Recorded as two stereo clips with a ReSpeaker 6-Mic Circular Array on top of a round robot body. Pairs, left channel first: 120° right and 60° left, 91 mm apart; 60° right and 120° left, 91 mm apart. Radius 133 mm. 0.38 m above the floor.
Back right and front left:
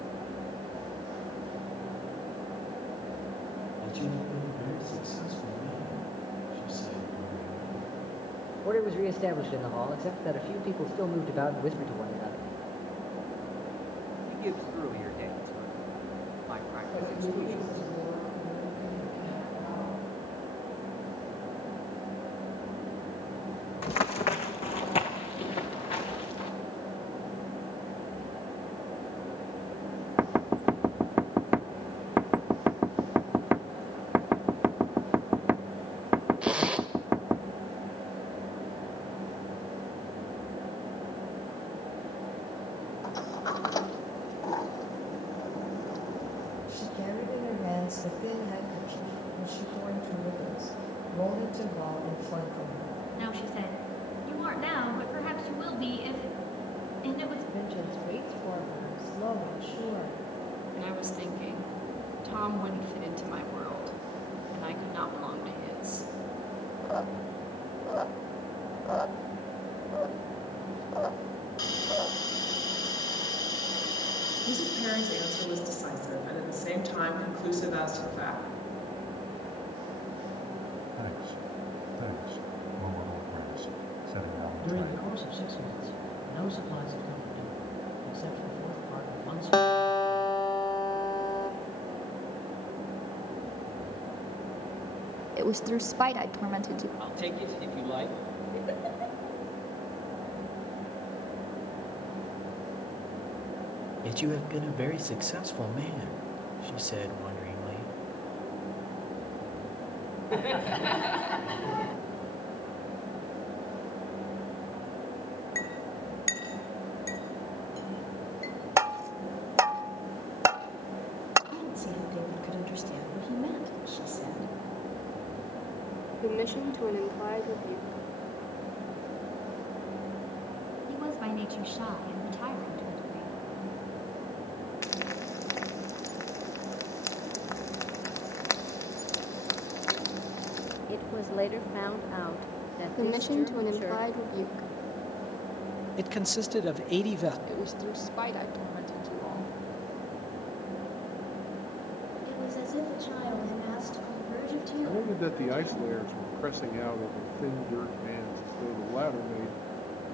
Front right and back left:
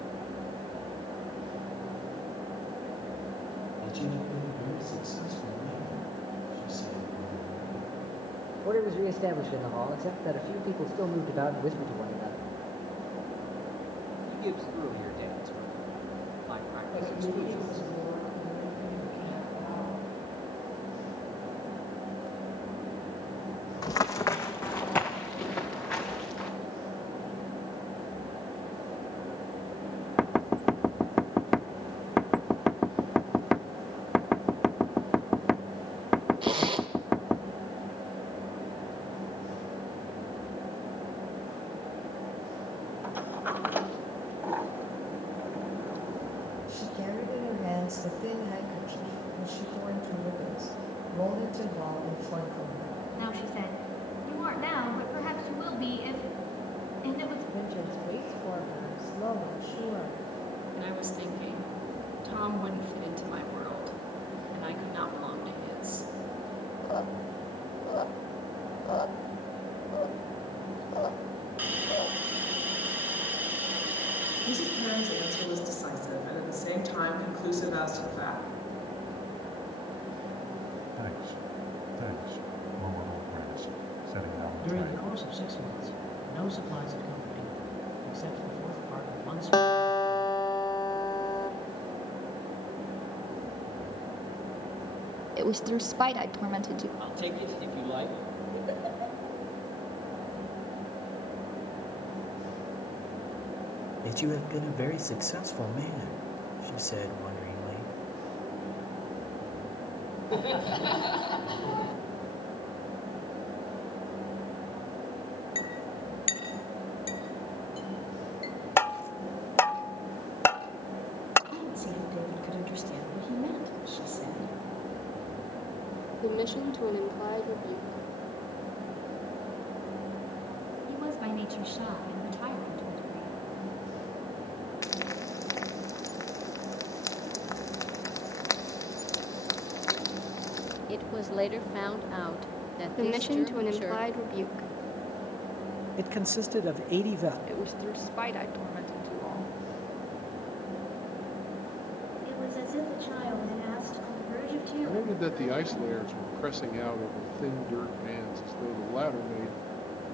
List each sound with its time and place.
3.8 s a man speaking: 100° right, 7.5 m; by 7.9 s 105° right, 5.5 m
8.7 s a man speaking: 160° left, 1.7 m
14.3 s a man speaking: 115° left, 2 m
16.9 s a woman speaking: 90° right, 8 m
23.8 s running footsteps: 110° right, 1.3 m; by 26.5 s 145° right, 4 m
30.2 s knocking: 25° left, 0.6 m
36.4 s a zipper: 135° left, 1.5 m
43.0 s a sliding door: 170° right, 1.4 m
46.7 s a woman speaking: 175° left, 3 m
53.2 s a woman speaking: 125° right, 5 m
57.5 s a woman speaking: 115° right, 3 m
60.8 s a woman speaking: 135° left, 5 m
66.8 s a squeak: 40° right, 1.1 m
71.6 s a hiss: 165° right, 2 m
74.5 s a woman speaking: 115° right, 7.5 m
81.0 s a man speaking: 90° left, 3 m
84.6 s a man speaking: 150° right, 5 m
89.5 s a guitar: 95° right, 2 m
95.4 s a woman speaking: 105° left, 1.1 m
97.0 s a man speaking: 135° left, 5 m
98.5 s a giggle: 170° left, 3 m
104.0 s a man speaking: 10° right, 1.1 m
110.3 s laughter: 50° right, 1.7 m
115.5 s a clink: 70° right, 3.5 m
118.8 s tapping: 5° left, 0.7 m
121.5 s a woman speaking: 125° left, 4.5 m
126.2 s a woman speaking: 65° right, 1.5 m
130.9 s a woman speaking: 135° left, 4.5 m
134.8 s frying: 85° right, 1.1 m
140.9 s a woman speaking: 155° right, 0.8 m
143.0 s a woman speaking: 135° right, 1.0 m
146.0 s a man speaking: 150° left, 0.8 m
147.5 s a woman speaking: 125° right, 1.2 m
152.2 s a woman speaking: 165° right, 7 m
154.8 s a man speaking: 125° right, 1.0 m